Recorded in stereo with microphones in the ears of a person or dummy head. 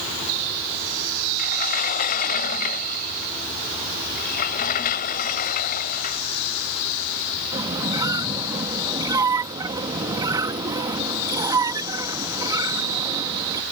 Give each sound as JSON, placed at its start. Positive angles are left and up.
{"t": 1.4, "sound": "a sliding door", "side_deg": 45}
{"t": 7.5, "sound": "a squeak", "side_deg": -15}